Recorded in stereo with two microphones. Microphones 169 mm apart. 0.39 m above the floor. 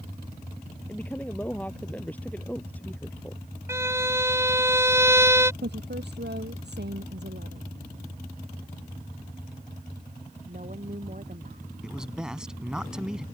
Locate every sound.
0.9 s a woman speaking: 10° left (ahead or behind)
3.7 s a violin: 15° right (ahead or behind)
5.6 s a woman speaking: 85° right
10.5 s a woman speaking: 50° right (ahead or behind)
11.8 s a man speaking: 5° right (ahead or behind)